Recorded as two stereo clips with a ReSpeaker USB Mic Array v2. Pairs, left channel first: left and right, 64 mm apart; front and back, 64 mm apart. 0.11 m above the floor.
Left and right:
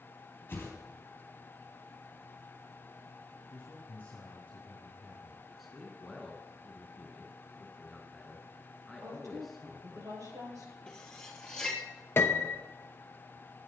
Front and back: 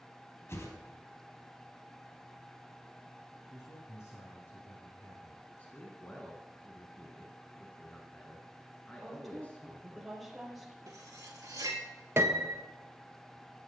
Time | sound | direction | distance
0.5 | a whoosh | 40° left | 2 m
3.5 | a man speaking | 30° left | 3 m
5.6 | a man speaking | 5° left | 1.1 m
9.0 | a woman speaking | 90° right | 2.5 m
10.9 | cutlery clinking | 165° left | 1.3 m
12.2 | a piano | 135° left | 0.7 m